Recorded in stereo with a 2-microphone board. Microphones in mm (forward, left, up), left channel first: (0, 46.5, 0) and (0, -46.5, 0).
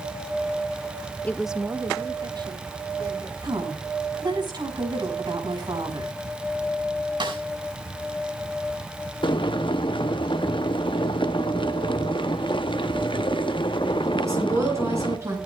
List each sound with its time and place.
1.2 s a woman speaking: 20° left (ahead or behind), 0.7 m; by 3.3 s 70° right (ahead or behind), 2.5 m
3.4 s a woman speaking: 55° right (ahead or behind), 6 m
7.2 s a snare drum: 60° right (ahead or behind), 5 m
9.2 s boiling: 65° left (ahead or behind), 0.7 m
14.2 s a woman speaking: 30° right (ahead or behind), 9.5 m